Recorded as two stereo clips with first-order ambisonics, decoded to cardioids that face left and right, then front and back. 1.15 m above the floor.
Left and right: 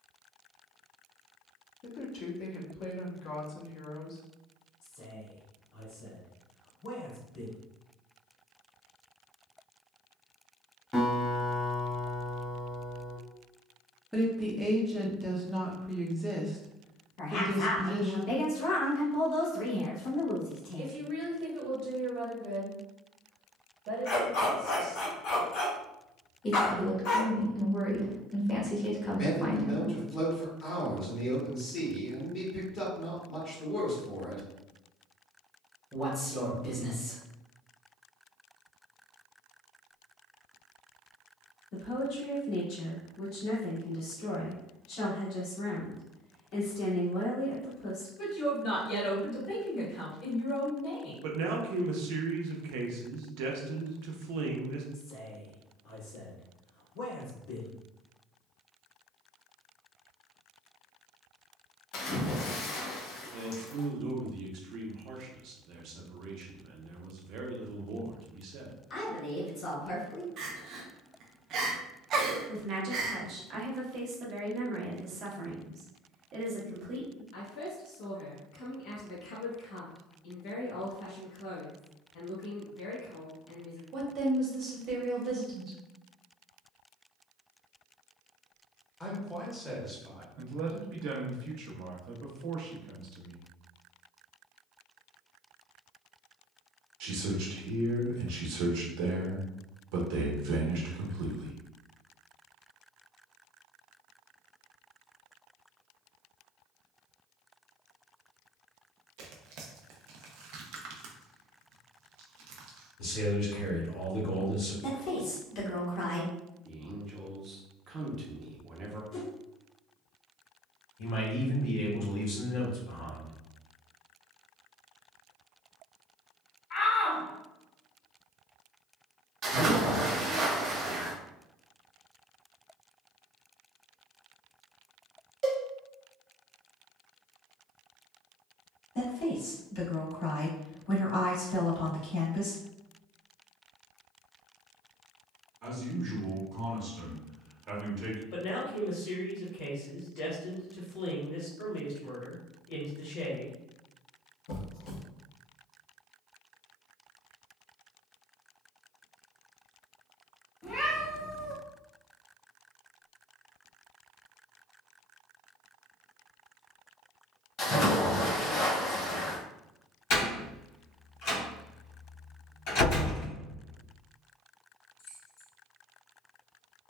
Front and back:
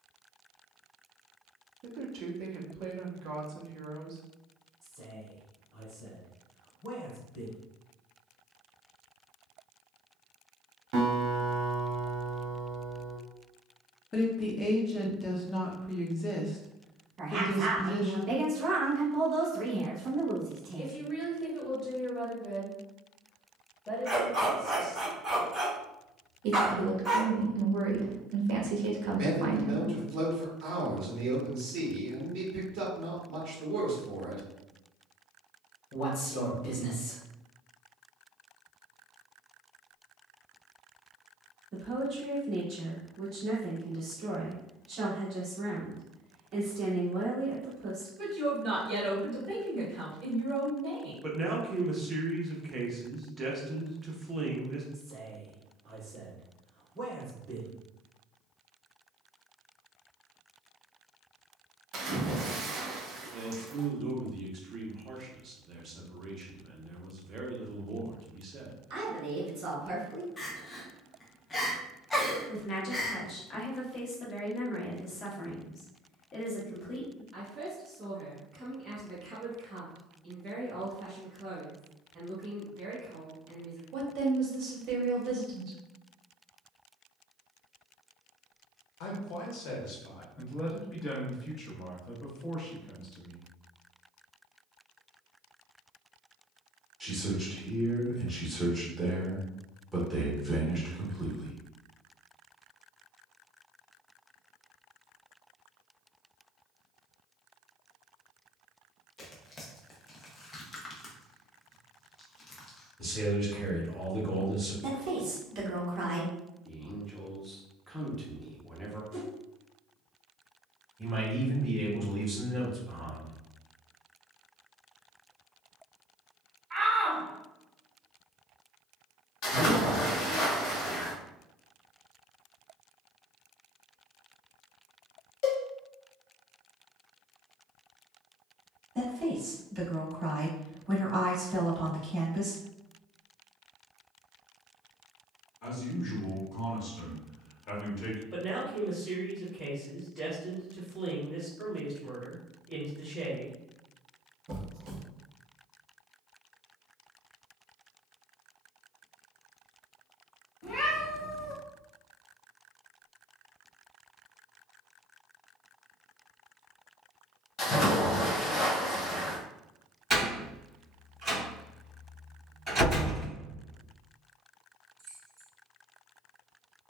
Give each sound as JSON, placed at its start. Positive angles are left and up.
{"t": 1.8, "sound": "a woman speaking", "azimuth_deg": 140, "distance_m": 0.7}
{"t": 4.8, "sound": "a man speaking", "azimuth_deg": 100, "distance_m": 1.9}
{"t": 10.9, "sound": "a guitar", "azimuth_deg": 165, "distance_m": 1.1}
{"t": 14.1, "sound": "a woman speaking", "azimuth_deg": 5, "distance_m": 0.5}
{"t": 17.2, "sound": "a woman speaking", "azimuth_deg": 120, "distance_m": 0.7}
{"t": 20.8, "sound": "a woman speaking", "azimuth_deg": -60, "distance_m": 1.2}
{"t": 24.1, "sound": "a dog barking", "azimuth_deg": 100, "distance_m": 1.4}
{"t": 26.4, "sound": "a woman speaking", "azimuth_deg": 160, "distance_m": 0.9}
{"t": 29.1, "sound": "a man speaking", "azimuth_deg": 140, "distance_m": 1.0}
{"t": 35.9, "sound": "a man speaking", "azimuth_deg": 10, "distance_m": 1.0}
{"t": 41.7, "sound": "a woman speaking", "azimuth_deg": 120, "distance_m": 1.6}
{"t": 48.2, "sound": "a woman speaking", "azimuth_deg": 135, "distance_m": 1.7}
{"t": 51.2, "sound": "a man speaking", "azimuth_deg": -105, "distance_m": 0.7}
{"t": 54.9, "sound": "a man speaking", "azimuth_deg": 100, "distance_m": 1.5}
{"t": 61.9, "sound": "a splash", "azimuth_deg": 125, "distance_m": 0.7}
{"t": 63.3, "sound": "a man speaking", "azimuth_deg": -120, "distance_m": 0.6}
{"t": 68.9, "sound": "a woman speaking", "azimuth_deg": 140, "distance_m": 1.9}
{"t": 70.4, "sound": "crying", "azimuth_deg": -70, "distance_m": 0.5}
{"t": 72.5, "sound": "a woman speaking", "azimuth_deg": -50, "distance_m": 0.9}
{"t": 77.3, "sound": "a woman speaking", "azimuth_deg": 110, "distance_m": 0.8}
{"t": 83.9, "sound": "a woman speaking", "azimuth_deg": -140, "distance_m": 0.8}
{"t": 89.0, "sound": "a man speaking", "azimuth_deg": 10, "distance_m": 0.9}
{"t": 90.4, "sound": "a man speaking", "azimuth_deg": -60, "distance_m": 0.7}
{"t": 97.0, "sound": "a man speaking", "azimuth_deg": -90, "distance_m": 1.0}
{"t": 109.2, "sound": "tearing paper", "azimuth_deg": -70, "distance_m": 0.5}
{"t": 113.0, "sound": "a man speaking", "azimuth_deg": 100, "distance_m": 1.7}
{"t": 114.8, "sound": "a woman speaking", "azimuth_deg": 135, "distance_m": 1.1}
{"t": 116.7, "sound": "a man speaking", "azimuth_deg": -95, "distance_m": 0.6}
{"t": 119.1, "sound": "a whoosh", "azimuth_deg": 130, "distance_m": 1.5}
{"t": 121.0, "sound": "a man speaking", "azimuth_deg": 95, "distance_m": 1.0}
{"t": 126.7, "sound": "a shout", "azimuth_deg": 100, "distance_m": 1.8}
{"t": 129.4, "sound": "a splash", "azimuth_deg": -30, "distance_m": 1.4}
{"t": 135.4, "sound": "a cowbell", "azimuth_deg": -25, "distance_m": 0.9}
{"t": 138.9, "sound": "a woman speaking", "azimuth_deg": 110, "distance_m": 1.7}
{"t": 145.6, "sound": "a man speaking", "azimuth_deg": -40, "distance_m": 1.1}
{"t": 148.3, "sound": "a man speaking", "azimuth_deg": 85, "distance_m": 1.4}
{"t": 154.5, "sound": "a squeak", "azimuth_deg": 115, "distance_m": 1.1}
{"t": 160.6, "sound": "a cat meowing", "azimuth_deg": 35, "distance_m": 1.1}
{"t": 167.6, "sound": "a splash", "azimuth_deg": 40, "distance_m": 1.2}
{"t": 170.1, "sound": "a door slam", "azimuth_deg": 95, "distance_m": 1.9}
{"t": 175.0, "sound": "keys jangling", "azimuth_deg": 115, "distance_m": 1.2}